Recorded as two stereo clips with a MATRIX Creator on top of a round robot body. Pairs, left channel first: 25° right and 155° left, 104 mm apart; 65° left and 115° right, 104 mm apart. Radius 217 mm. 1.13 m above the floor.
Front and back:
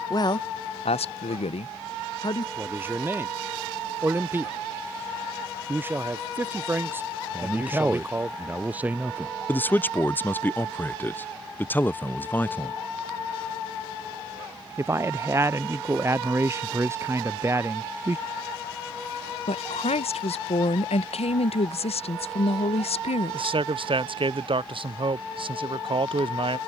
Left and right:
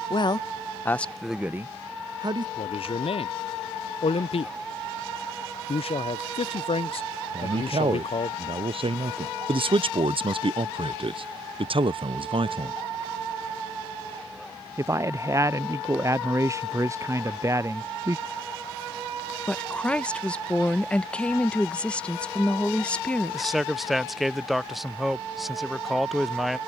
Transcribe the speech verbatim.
Well, asked the goody, how do you... What is your name? Olympique. You shall have fifty francs, and you shall be called... And I will say nothing. But the switchboards must be operated. The telephone was vital. If I had had an equal admiration for his kind of batting, we... But Christ was born and came into existence from the Holy Spirit. The circumstance gave the doctor some hope, since it recalled to his mind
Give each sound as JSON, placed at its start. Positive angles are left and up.
{"t": 0.1, "sound": "a man speaking", "azimuth_deg": 30}
{"t": 2.6, "sound": "a man speaking", "azimuth_deg": 90}
{"t": 7.3, "sound": "a man speaking", "azimuth_deg": -130}
{"t": 9.5, "sound": "a man speaking", "azimuth_deg": -90}
{"t": 14.8, "sound": "a man speaking", "azimuth_deg": -155}
{"t": 19.5, "sound": "a woman speaking", "azimuth_deg": -10}
{"t": 23.3, "sound": "a man speaking", "azimuth_deg": 160}